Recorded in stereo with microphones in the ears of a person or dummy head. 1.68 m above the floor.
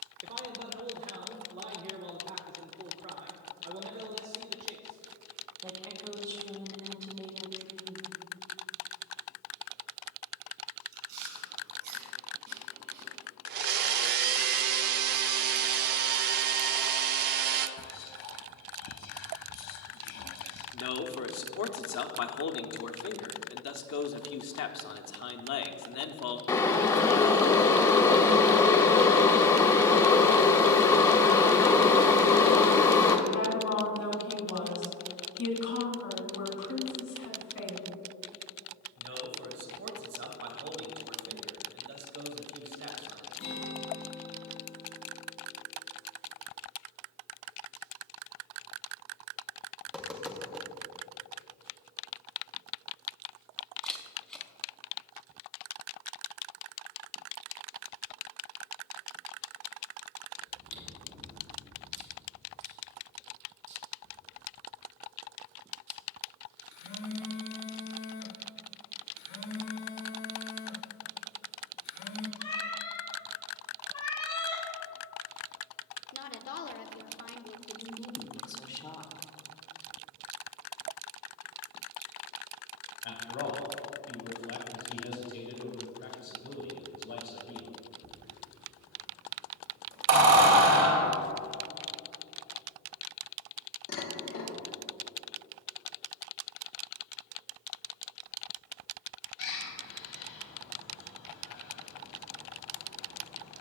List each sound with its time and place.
0.2 s a man speaking: 40° right (ahead or behind), 0.7 m
5.6 s a woman speaking: 15° right (ahead or behind), 1.5 m
10.9 s chewing: 55° right (ahead or behind), 1.8 m
13.4 s a blender: 55° right (ahead or behind), 0.6 m
17.8 s whispering: 50° left (ahead or behind), 0.5 m
20.7 s a man speaking: 65° left (ahead or behind), 0.8 m
26.5 s boiling: 20° left (ahead or behind), 0.7 m
33.3 s a woman speaking: 80° left, 2.5 m
39.0 s a man speaking: 60° right (ahead or behind), 1.5 m
43.4 s a guitar: 40° left (ahead or behind), 3 m
49.8 s tapping: 5° right (ahead or behind), 0.7 m
53.8 s a camera shutter: 5° left (ahead or behind), 0.7 m
60.5 s chewing: 40° right (ahead or behind), 1.3 m
66.7 s a phone buzzing: 50° left (ahead or behind), 1.6 m
72.4 s a cat meowing: 25° left (ahead or behind), 2.5 m
76.1 s a woman speaking: 50° left (ahead or behind), 0.7 m
77.7 s a woman speaking: 20° left (ahead or behind), 1.0 m
83.0 s a man speaking: 75° left (ahead or behind), 1.4 m
88.0 s a squeak: 70° right (ahead or behind), 1.9 m
93.9 s dishes clattering: 55° left (ahead or behind), 1.5 m
99.4 s a bird: 85° left, 2.5 m